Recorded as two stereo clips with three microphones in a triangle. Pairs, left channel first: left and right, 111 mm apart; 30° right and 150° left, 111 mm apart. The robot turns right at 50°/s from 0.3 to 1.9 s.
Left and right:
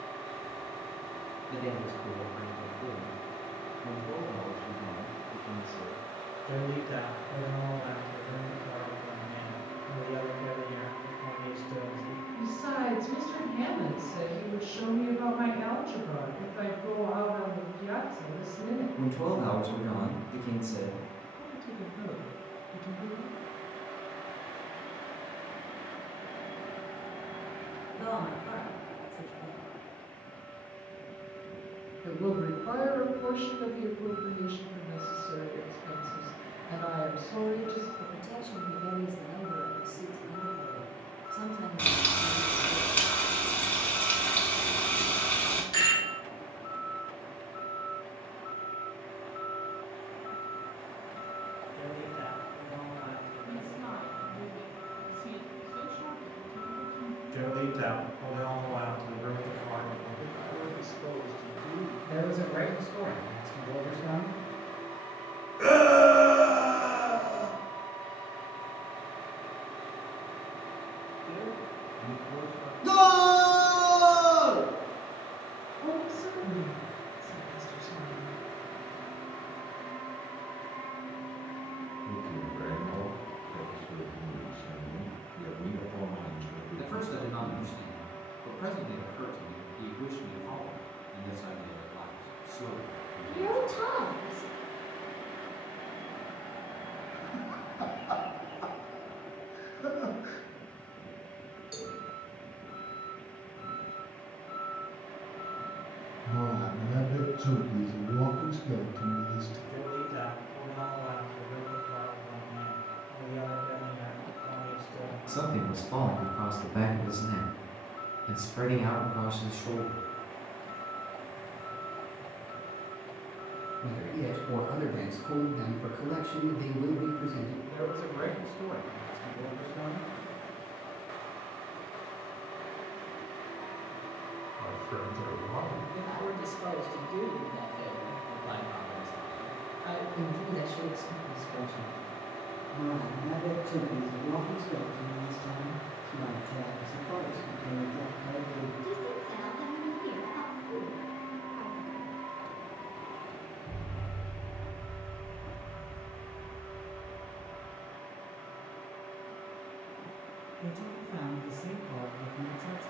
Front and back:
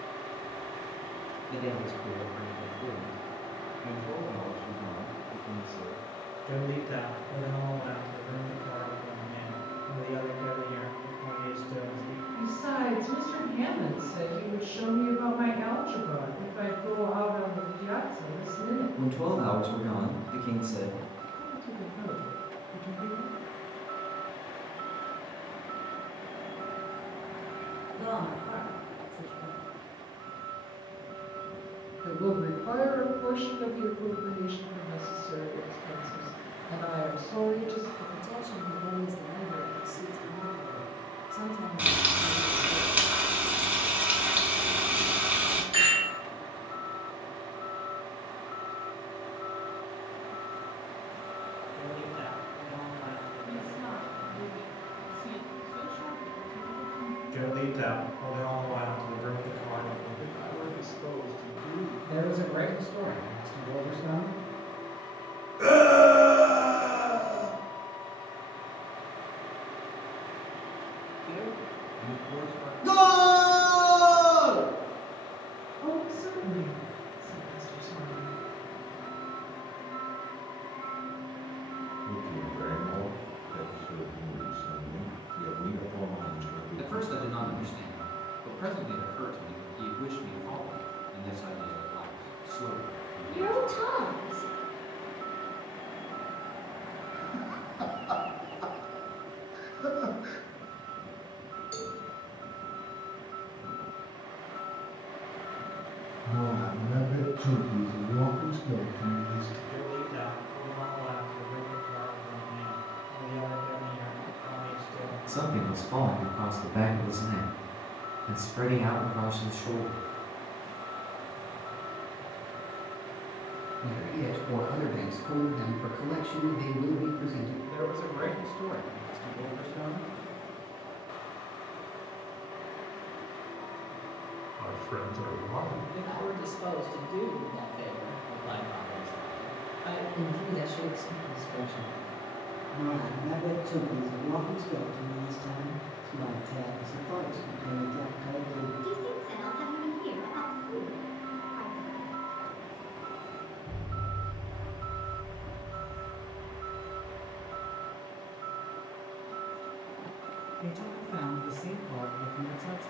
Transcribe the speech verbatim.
The day was cool and it was good. My doorbell actually rang, which means so. Carlita, magandang umaga. Narinig ko parang ganyan. Nagyayari ka ganyan. Ikaw still. Besides, mister Hammond said he would show me about my algebra if I'd go out on the piazza this minute. When twelve hours were gone, the king said, "I want to take a photo. Would you do that?" Gone apart, such It will require a portion of the appropriation for necessary expenses, and I am sorry to... The protection he buries the number under suits complicated. Sometimes Carlita, magandang umaga. Deliver me the card opener. If I were disposed to do... There is a great historian asking to overspend. Goal! Oh, certainly, said Mister Smiling. At first I did not understand, but presently it occurred to me that he wished me to follow him, and this I did at last, slowly. Your tongues! I'll have rabbit cookies and walk respect to you this time. Carlita, something was falling across the back of his neck and spreading out across his shoulder. Whether it or other banks hold them for collection, they will be presented. There was a great historian asking to overspend. My friends are alive. If I were disposed to do you that favor, replied Father Asako, I... Indeed, I should expect misfortune. I'll have rabbit cookies and walk respect to you this time. It's my tax. Of course, you pay a flat code. Do you think that I'll have money here about food? Pardon me. They took and found the Saint Paul eight hundred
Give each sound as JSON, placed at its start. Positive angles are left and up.
{"t": 1.5, "sound": "a man speaking", "azimuth_deg": 30, "distance_m": 1.1}
{"t": 3.8, "sound": "a man speaking", "azimuth_deg": 115, "distance_m": 1.1}
{"t": 6.5, "sound": "a man speaking", "azimuth_deg": -60, "distance_m": 1.8}
{"t": 12.3, "sound": "a woman speaking", "azimuth_deg": -165, "distance_m": 1.7}
{"t": 19.0, "sound": "a man speaking", "azimuth_deg": 95, "distance_m": 1.3}
{"t": 21.3, "sound": "a woman speaking", "azimuth_deg": 20, "distance_m": 1.2}
{"t": 27.9, "sound": "a woman speaking", "azimuth_deg": 150, "distance_m": 1.9}
{"t": 32.0, "sound": "a woman speaking", "azimuth_deg": 30, "distance_m": 1.3}
{"t": 38.0, "sound": "a woman speaking", "azimuth_deg": 20, "distance_m": 1.3}
{"t": 41.8, "sound": "frying", "azimuth_deg": 115, "distance_m": 0.7}
{"t": 45.7, "sound": "a rattle", "azimuth_deg": 135, "distance_m": 2.0}
{"t": 51.8, "sound": "a man speaking", "azimuth_deg": 50, "distance_m": 1.8}
{"t": 53.5, "sound": "a woman speaking", "azimuth_deg": -70, "distance_m": 1.0}
{"t": 57.3, "sound": "a man speaking", "azimuth_deg": -55, "distance_m": 1.6}
{"t": 60.2, "sound": "a man speaking", "azimuth_deg": -55, "distance_m": 1.9}
{"t": 62.0, "sound": "a man speaking", "azimuth_deg": 150, "distance_m": 2.0}
{"t": 65.6, "sound": "a shout", "azimuth_deg": 170, "distance_m": 1.7}
{"t": 71.3, "sound": "a man speaking", "azimuth_deg": -130, "distance_m": 1.3}
{"t": 72.8, "sound": "a shout", "azimuth_deg": 20, "distance_m": 1.8}
{"t": 75.8, "sound": "a woman speaking", "azimuth_deg": -75, "distance_m": 1.7}
{"t": 82.0, "sound": "a man speaking", "azimuth_deg": 20, "distance_m": 1.3}
{"t": 86.8, "sound": "a man speaking", "azimuth_deg": 70, "distance_m": 1.3}
{"t": 93.3, "sound": "a woman speaking", "azimuth_deg": 30, "distance_m": 1.4}
{"t": 97.1, "sound": "laughter", "azimuth_deg": 55, "distance_m": 1.1}
{"t": 101.7, "sound": "a cowbell", "azimuth_deg": -105, "distance_m": 1.1}
{"t": 106.2, "sound": "a man speaking", "azimuth_deg": -95, "distance_m": 1.5}
{"t": 109.7, "sound": "a man speaking", "azimuth_deg": 55, "distance_m": 1.9}
{"t": 115.3, "sound": "a man speaking", "azimuth_deg": 145, "distance_m": 1.1}
{"t": 123.8, "sound": "a man speaking", "azimuth_deg": -95, "distance_m": 1.7}
{"t": 127.7, "sound": "a man speaking", "azimuth_deg": 85, "distance_m": 1.2}
{"t": 134.6, "sound": "a man speaking", "azimuth_deg": -115, "distance_m": 1.1}
{"t": 135.9, "sound": "a man speaking", "azimuth_deg": -50, "distance_m": 1.8}
{"t": 140.2, "sound": "a man speaking", "azimuth_deg": -50, "distance_m": 2.0}
{"t": 142.7, "sound": "a man speaking", "azimuth_deg": 135, "distance_m": 1.3}
{"t": 148.8, "sound": "a woman speaking", "azimuth_deg": 50, "distance_m": 1.8}
{"t": 153.7, "sound": "an explosion", "azimuth_deg": 50, "distance_m": 1.9}
{"t": 160.6, "sound": "a man speaking", "azimuth_deg": -120, "distance_m": 1.5}